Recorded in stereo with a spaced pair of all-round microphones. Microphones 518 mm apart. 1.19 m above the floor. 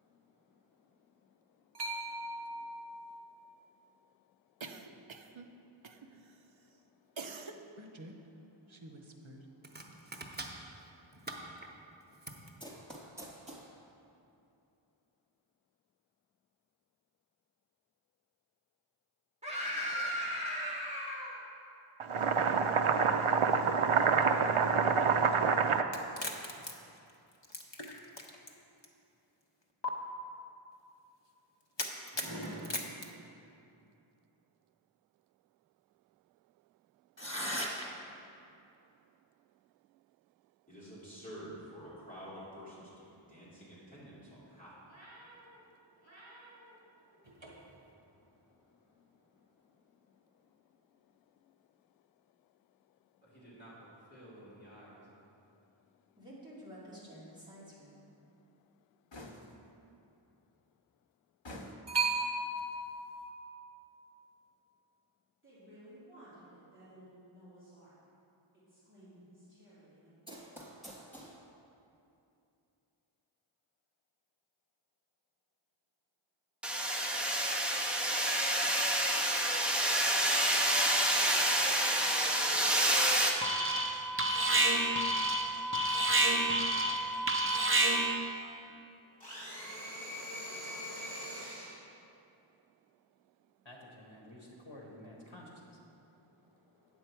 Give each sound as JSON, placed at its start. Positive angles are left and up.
{"t": 1.8, "sound": "a bell", "side_deg": -55, "distance_m": 0.8}
{"t": 4.6, "sound": "a cough", "side_deg": -70, "distance_m": 0.7}
{"t": 7.8, "sound": "a woman speaking", "side_deg": -70, "distance_m": 0.9}
{"t": 9.6, "sound": "chopping", "side_deg": -20, "distance_m": 0.7}
{"t": 12.6, "sound": "running footsteps", "side_deg": 10, "distance_m": 1.3}
{"t": 19.4, "sound": "a scream", "side_deg": -15, "distance_m": 1.8}
{"t": 22.0, "sound": "boiling", "side_deg": -80, "distance_m": 0.5}
{"t": 25.9, "sound": "a crack", "side_deg": 60, "distance_m": 0.8}
{"t": 32.1, "sound": "a drawer", "side_deg": -50, "distance_m": 1.9}
{"t": 37.2, "sound": "tearing paper", "side_deg": 30, "distance_m": 1.1}
{"t": 40.7, "sound": "a man speaking", "side_deg": 15, "distance_m": 3.0}
{"t": 44.9, "sound": "a cat meowing", "side_deg": -35, "distance_m": 2.5}
{"t": 47.2, "sound": "a cupboard door", "side_deg": -65, "distance_m": 1.4}
{"t": 53.2, "sound": "a man speaking", "side_deg": 20, "distance_m": 3.5}
{"t": 56.2, "sound": "a woman speaking", "side_deg": -10, "distance_m": 2.5}
{"t": 59.1, "sound": "knocking", "side_deg": 65, "distance_m": 0.8}
{"t": 61.9, "sound": "a bell", "side_deg": -55, "distance_m": 0.9}
{"t": 65.4, "sound": "a woman speaking", "side_deg": -25, "distance_m": 3.0}
{"t": 70.3, "sound": "running footsteps", "side_deg": -10, "distance_m": 1.3}
{"t": 76.6, "sound": "hammering", "side_deg": 0, "distance_m": 0.7}
{"t": 83.4, "sound": "an alarm", "side_deg": -25, "distance_m": 0.7}
{"t": 89.2, "sound": "a blender", "side_deg": 15, "distance_m": 3.0}
{"t": 93.7, "sound": "a man speaking", "side_deg": 60, "distance_m": 1.2}